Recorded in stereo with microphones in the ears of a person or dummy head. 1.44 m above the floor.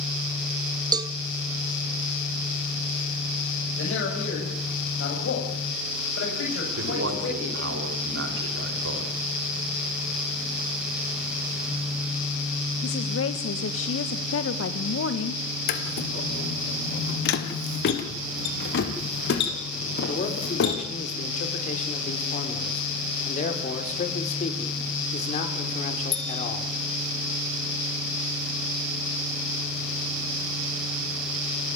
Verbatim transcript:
Then there appeared not a wolf, but a creature quite big. Power of magic, I thought. Missus Rayson said she isn't better by the morning. The work of deduction is the interpretation of these formulas, and therefore, strictly speaking, is not inferential at all.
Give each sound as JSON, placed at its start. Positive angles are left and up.
{"t": 0.9, "sound": "a cowbell", "side_deg": -20, "distance_m": 0.7}
{"t": 3.8, "sound": "a man speaking", "side_deg": 80, "distance_m": 7.0}
{"t": 6.8, "sound": "a man speaking", "side_deg": -70, "distance_m": 6.0}
{"t": 12.8, "sound": "a woman speaking", "side_deg": 85, "distance_m": 1.6}
{"t": 15.7, "sound": "footsteps", "side_deg": 45, "distance_m": 1.9}
{"t": 20.1, "sound": "a man speaking", "side_deg": 45, "distance_m": 5.0}
{"t": 26.1, "sound": "a bell", "side_deg": 40, "distance_m": 4.0}